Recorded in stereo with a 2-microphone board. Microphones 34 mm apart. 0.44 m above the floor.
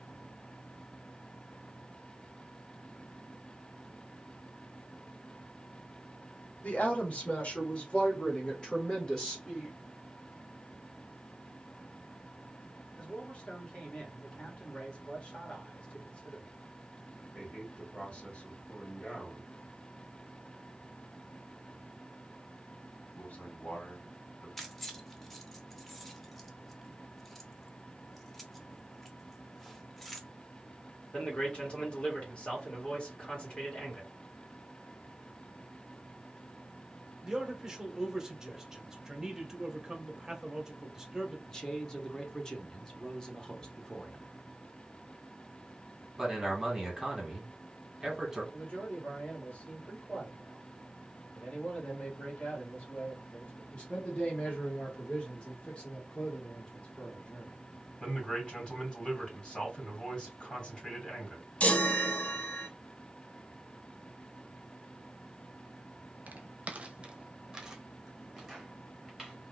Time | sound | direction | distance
6.6 | a woman speaking | 45° left (ahead or behind) | 1.6 m
13.0 | a man speaking | 35° left (ahead or behind) | 1.5 m
17.3 | a man speaking | 35° left (ahead or behind) | 2.5 m
23.2 | a man speaking | 50° left (ahead or behind) | 1.8 m
24.6 | keys jangling | 5° left (ahead or behind) | 0.7 m
31.1 | a man speaking | 35° left (ahead or behind) | 1.8 m
37.2 | a man speaking | 15° right (ahead or behind) | 1.0 m
41.5 | a man speaking | 20° left (ahead or behind) | 0.9 m
46.2 | a man speaking | 20° right (ahead or behind) | 1.4 m
48.5 | a man speaking | 40° left (ahead or behind) | 1.3 m
53.7 | a man speaking | 30° left (ahead or behind) | 1.1 m
58.0 | a man speaking | 25° left (ahead or behind) | 2.5 m
61.6 | a chime | 40° left (ahead or behind) | 0.7 m
66.3 | footsteps | 55° right (ahead or behind) | 0.7 m